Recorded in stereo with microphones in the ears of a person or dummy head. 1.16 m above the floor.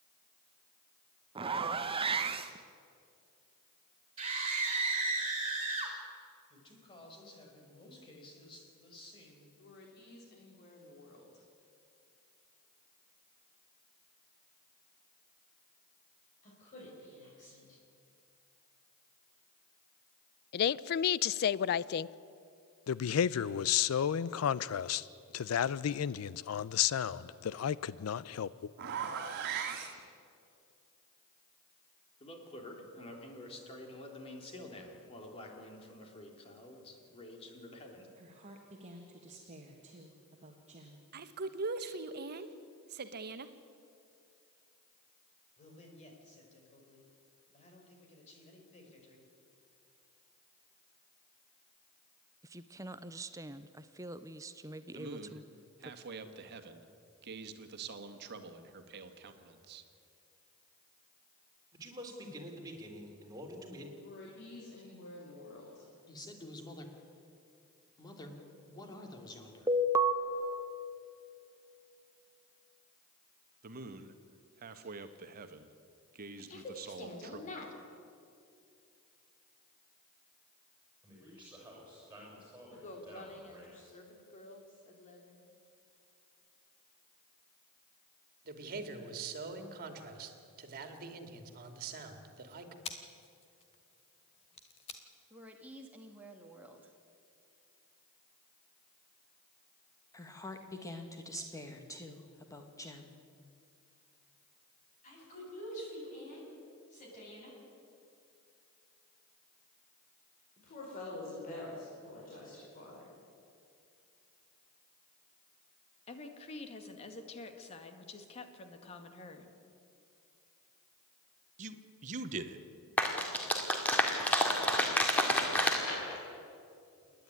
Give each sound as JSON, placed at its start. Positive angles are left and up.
{"t": 1.4, "sound": "a zipper", "side_deg": -30, "distance_m": 0.8}
{"t": 4.2, "sound": "a scream", "side_deg": -25, "distance_m": 3.5}
{"t": 6.5, "sound": "a man speaking", "side_deg": 30, "distance_m": 5.5}
{"t": 9.6, "sound": "a woman speaking", "side_deg": 55, "distance_m": 4.0}
{"t": 16.4, "sound": "a woman speaking", "side_deg": 45, "distance_m": 6.0}
{"t": 20.5, "sound": "a woman speaking", "side_deg": 55, "distance_m": 0.5}
{"t": 22.9, "sound": "a man speaking", "side_deg": 70, "distance_m": 0.6}
{"t": 28.8, "sound": "a zipper", "side_deg": -55, "distance_m": 2.0}
{"t": 32.2, "sound": "a man speaking", "side_deg": 35, "distance_m": 3.5}
{"t": 38.2, "sound": "a woman speaking", "side_deg": -35, "distance_m": 1.6}
{"t": 41.1, "sound": "a woman speaking", "side_deg": -50, "distance_m": 1.1}
{"t": 45.6, "sound": "a man speaking", "side_deg": 35, "distance_m": 4.5}
{"t": 52.4, "sound": "a woman speaking", "side_deg": -15, "distance_m": 0.5}
{"t": 54.9, "sound": "a man speaking", "side_deg": -55, "distance_m": 1.8}
{"t": 61.7, "sound": "a man speaking", "side_deg": -20, "distance_m": 3.5}
{"t": 64.0, "sound": "a woman speaking", "side_deg": 55, "distance_m": 3.0}
{"t": 66.1, "sound": "a man speaking", "side_deg": 25, "distance_m": 3.0}
{"t": 69.7, "sound": "an alarm", "side_deg": -10, "distance_m": 1.1}
{"t": 73.6, "sound": "a man speaking", "side_deg": -50, "distance_m": 1.2}
{"t": 76.4, "sound": "a woman speaking", "side_deg": 40, "distance_m": 4.0}
{"t": 81.0, "sound": "a man speaking", "side_deg": -10, "distance_m": 7.5}
{"t": 82.7, "sound": "a woman speaking", "side_deg": 40, "distance_m": 3.0}
{"t": 88.5, "sound": "a man speaking", "side_deg": -50, "distance_m": 2.5}
{"t": 92.8, "sound": "scissors", "side_deg": 35, "distance_m": 1.3}
{"t": 95.3, "sound": "a woman speaking", "side_deg": -10, "distance_m": 1.6}
{"t": 100.1, "sound": "a woman speaking", "side_deg": 15, "distance_m": 1.9}
{"t": 105.0, "sound": "a woman speaking", "side_deg": 40, "distance_m": 10.0}
{"t": 110.6, "sound": "a woman speaking", "side_deg": 45, "distance_m": 5.0}
{"t": 116.1, "sound": "a woman speaking", "side_deg": 35, "distance_m": 2.0}
{"t": 121.6, "sound": "a man speaking", "side_deg": -40, "distance_m": 1.2}
{"t": 123.0, "sound": "a clap", "side_deg": 10, "distance_m": 2.0}
{"t": 125.9, "sound": "a drawer", "side_deg": 75, "distance_m": 5.5}